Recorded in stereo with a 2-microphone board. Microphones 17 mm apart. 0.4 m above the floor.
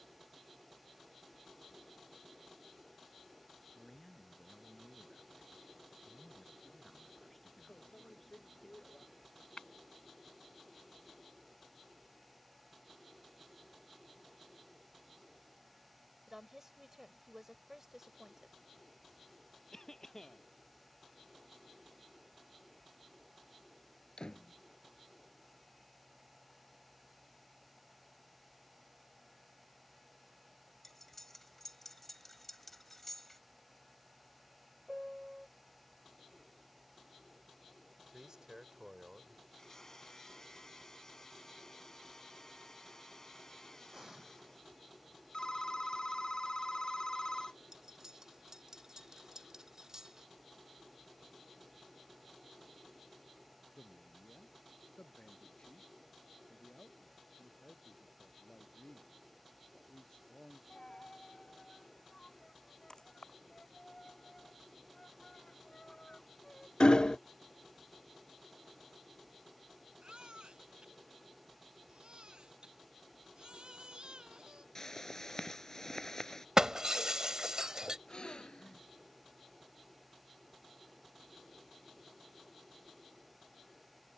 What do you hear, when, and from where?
3.7 s a man speaking: 10° left (ahead or behind)
7.7 s a microwave: 80° left
9.6 s breaking glass: 60° left (ahead or behind)
16.3 s a woman speaking: 25° right (ahead or behind)
19.7 s a cough: 35° left (ahead or behind)
24.2 s a door slam: 50° left (ahead or behind)
30.8 s cutlery clinking: 20° left (ahead or behind)
34.9 s a piano: 25° right (ahead or behind)
38.1 s a man speaking: 40° right (ahead or behind)
39.5 s a blender: 25° left (ahead or behind)
43.9 s an explosion: 35° right (ahead or behind)
45.3 s a phone ringing: 45° left (ahead or behind)
47.7 s cutlery clinking: 30° right (ahead or behind)
53.8 s a man speaking: 65° left (ahead or behind)
60.7 s a dropped coin: 50° left (ahead or behind)
66.8 s hammering: 60° left (ahead or behind)
70.0 s a baby crying: 65° right (ahead or behind)
74.8 s a whoosh: 25° left (ahead or behind)
76.6 s breaking glass: 45° right (ahead or behind)
78.1 s a gasp: 60° left (ahead or behind)